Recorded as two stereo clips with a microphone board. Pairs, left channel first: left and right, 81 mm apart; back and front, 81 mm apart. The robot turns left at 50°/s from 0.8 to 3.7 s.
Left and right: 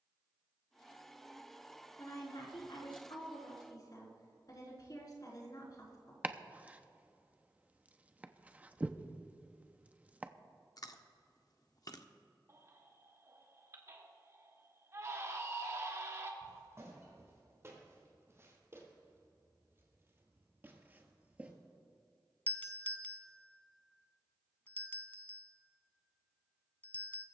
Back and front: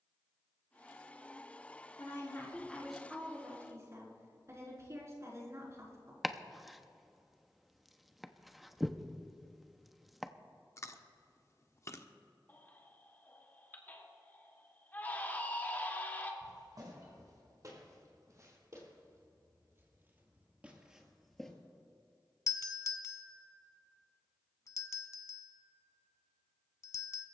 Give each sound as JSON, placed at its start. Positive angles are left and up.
{"t": 2.0, "sound": "a woman speaking", "azimuth_deg": 135, "distance_m": 4.0}
{"t": 6.2, "sound": "chopping", "azimuth_deg": -90, "distance_m": 0.5}
{"t": 10.8, "sound": "chewing", "azimuth_deg": 130, "distance_m": 0.7}
{"t": 12.5, "sound": "a baby crying", "azimuth_deg": -125, "distance_m": 1.7}
{"t": 16.4, "sound": "footsteps", "azimuth_deg": -35, "distance_m": 5.0}
{"t": 22.5, "sound": "a doorbell", "azimuth_deg": 150, "distance_m": 0.7}